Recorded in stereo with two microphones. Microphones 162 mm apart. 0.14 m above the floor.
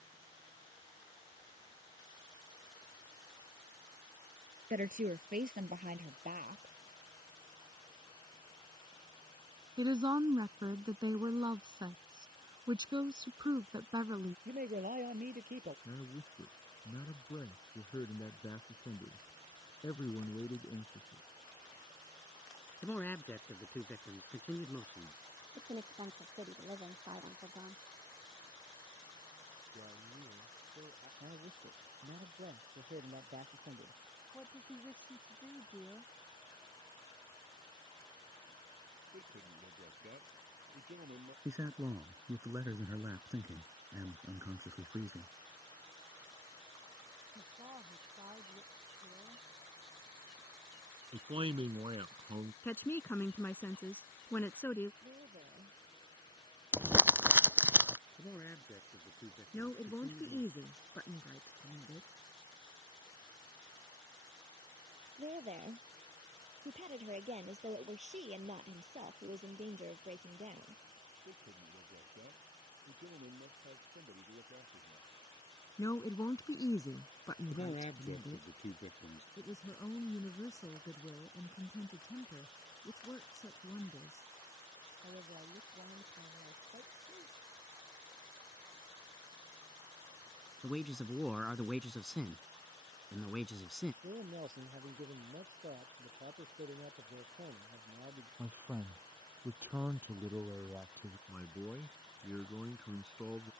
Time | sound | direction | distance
4.7 | a woman speaking | 55° right (ahead or behind) | ?
9.8 | a woman speaking | 25° right (ahead or behind) | ?
14.4 | a man speaking | 60° right (ahead or behind) | ?
15.8 | a man speaking | 25° left (ahead or behind) | ?
22.8 | a man speaking | 10° left (ahead or behind) | ?
25.6 | a woman speaking | 30° right (ahead or behind) | ?
29.7 | a man speaking | 45° right (ahead or behind) | ?
31.2 | a man speaking | 55° right (ahead or behind) | ?
34.3 | a woman speaking | 5° left (ahead or behind) | ?
39.1 | a man speaking | 65° right (ahead or behind) | ?
41.5 | a man speaking | 20° right (ahead or behind) | ?
47.4 | a woman speaking | 30° right (ahead or behind) | ?
51.1 | a man speaking | 35° right (ahead or behind) | ?
52.6 | a woman speaking | 15° left (ahead or behind) | ?
55.0 | a woman speaking | 55° right (ahead or behind) | ?
56.7 | crumpling | 10° right (ahead or behind) | ?
58.2 | a man speaking | 15° left (ahead or behind) | ?
59.5 | a woman speaking | 15° left (ahead or behind) | ?
65.2 | a woman speaking | 45° right (ahead or behind) | ?
71.2 | a man speaking | 85° right | ?
75.8 | a woman speaking | 25° left (ahead or behind) | ?
77.5 | a man speaking | 45° left (ahead or behind) | ?
79.4 | a woman speaking | 20° left (ahead or behind) | ?
85.0 | a woman speaking | 45° right (ahead or behind) | ?
90.6 | a man speaking | centre (ahead or behind) | ?
94.0 | a man speaking | 55° right (ahead or behind) | ?
98.4 | a man speaking | 10° right (ahead or behind) | ?
101.3 | a man speaking | 5° left (ahead or behind) | ?